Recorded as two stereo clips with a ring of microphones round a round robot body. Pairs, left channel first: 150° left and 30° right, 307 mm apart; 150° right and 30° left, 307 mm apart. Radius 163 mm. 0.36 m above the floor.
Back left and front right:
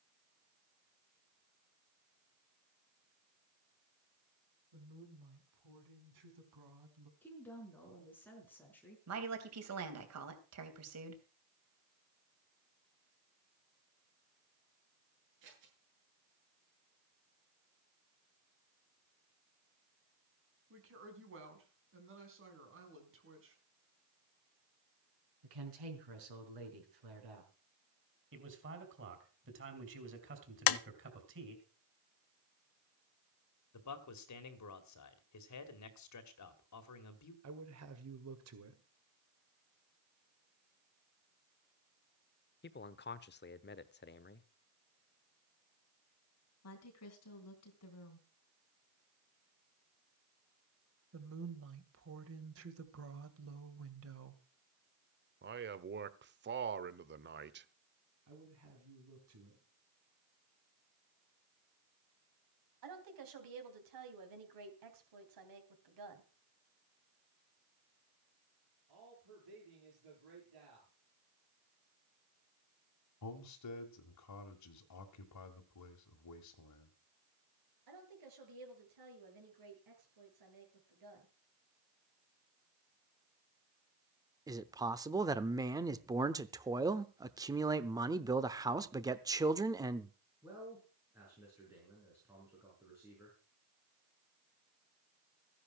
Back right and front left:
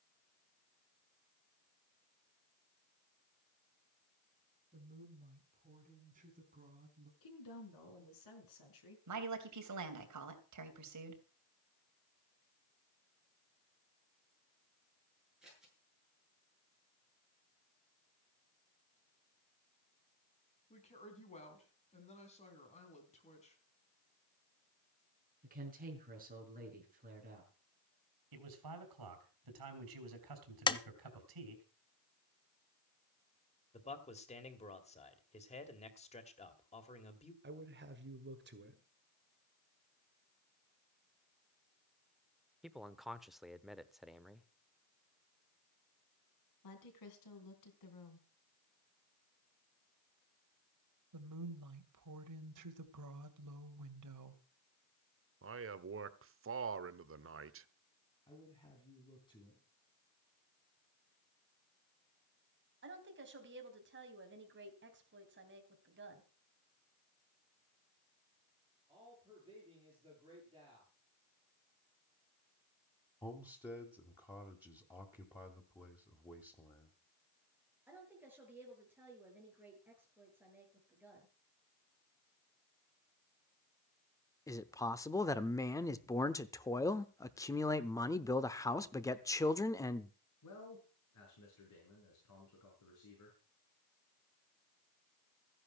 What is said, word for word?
The moonlight poured in through the broad looking dome, though, in the seventh century. Mighty lucky piece of land, I call it, Terry pursued. We carried you out, and then I saw your eyelid twitch. The cantankerous old lady flared out. It was five o'clock, the time when she was accustomed to make her cup of tea. The buck was standing broadside, his head and neck stretched up, offering a beaut- I would have you look to it. People unconsciously admit it, said Amory. Monte Cristo looked at the room. The moonlight poured in through the broad, low window. I have worked far into the night. I would have you look to it. I don't think I shall be able to tell you of any great exploits I make with the gun. All-pervading is the great Tao. Homesteads and cottages occupy the place of wasteland. I don't think I shall be able to tell you of any great exploits I make with the gun. Is it possible that a man is born to toil, accumulate money, build a house, beget children, and... Well, asked Mister Damon as Tom took off the receiver.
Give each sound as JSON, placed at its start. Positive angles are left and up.
{"t": 4.7, "sound": "a woman speaking", "azimuth_deg": -40, "distance_m": 5.5}
{"t": 7.2, "sound": "a woman speaking", "azimuth_deg": -125, "distance_m": 4.5}
{"t": 9.1, "sound": "a woman speaking", "azimuth_deg": 5, "distance_m": 3.0}
{"t": 15.4, "sound": "scissors", "azimuth_deg": -60, "distance_m": 8.0}
{"t": 20.7, "sound": "a woman speaking", "azimuth_deg": -80, "distance_m": 4.5}
{"t": 25.4, "sound": "a woman speaking", "azimuth_deg": -35, "distance_m": 5.5}
{"t": 28.3, "sound": "a man speaking", "azimuth_deg": 20, "distance_m": 3.5}
{"t": 30.7, "sound": "tapping", "azimuth_deg": 135, "distance_m": 0.7}
{"t": 33.7, "sound": "a man speaking", "azimuth_deg": 145, "distance_m": 2.0}
{"t": 37.4, "sound": "a man speaking", "azimuth_deg": -15, "distance_m": 2.0}
{"t": 42.6, "sound": "a man speaking", "azimuth_deg": 120, "distance_m": 0.9}
{"t": 46.6, "sound": "a woman speaking", "azimuth_deg": -165, "distance_m": 4.0}
{"t": 51.1, "sound": "a woman speaking", "azimuth_deg": 10, "distance_m": 2.0}
{"t": 55.4, "sound": "a man speaking", "azimuth_deg": 10, "distance_m": 1.0}
{"t": 58.3, "sound": "a man speaking", "azimuth_deg": -75, "distance_m": 3.5}
{"t": 62.8, "sound": "a woman speaking", "azimuth_deg": -25, "distance_m": 3.5}
{"t": 68.9, "sound": "a man speaking", "azimuth_deg": -55, "distance_m": 8.0}
{"t": 73.2, "sound": "a man speaking", "azimuth_deg": 130, "distance_m": 1.7}
{"t": 77.9, "sound": "a woman speaking", "azimuth_deg": -55, "distance_m": 6.5}
{"t": 84.5, "sound": "a man speaking", "azimuth_deg": -90, "distance_m": 0.8}
{"t": 90.4, "sound": "a man speaking", "azimuth_deg": -115, "distance_m": 6.5}